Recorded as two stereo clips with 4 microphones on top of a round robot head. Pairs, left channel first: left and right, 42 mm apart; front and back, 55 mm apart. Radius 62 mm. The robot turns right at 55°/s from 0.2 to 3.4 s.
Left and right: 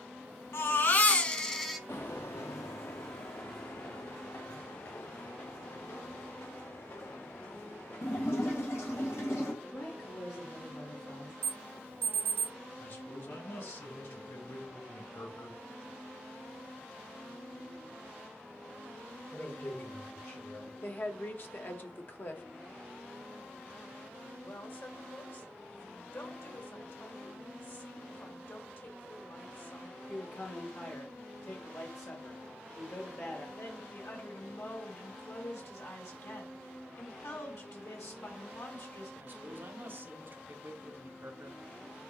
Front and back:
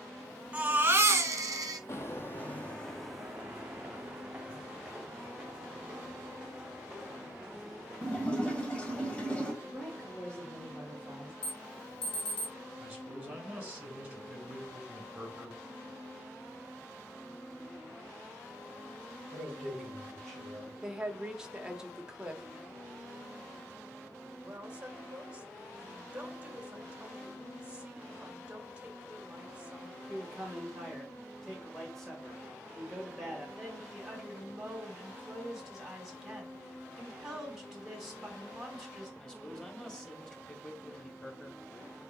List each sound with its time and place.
0.5 s a baby crying: 115° left, 1.7 m; by 1.8 s 175° right, 1.7 m
1.9 s footsteps: 35° left, 0.7 m; by 9.0 s 100° left, 6 m
8.0 s a splash: 65° left, 2.5 m
9.6 s a woman speaking: 80° left, 4 m
11.4 s an alarm: 65° right, 3 m
12.8 s a man speaking: 110° left, 5.5 m
19.3 s a man speaking: 85° left, 5.5 m
20.8 s a woman speaking: 105° left, 1.4 m
24.4 s a woman speaking: 115° left, 2.5 m
30.1 s a man speaking: 80° left, 2 m
33.6 s a woman speaking: 95° left, 4.5 m
39.2 s a man speaking: 75° right, 2 m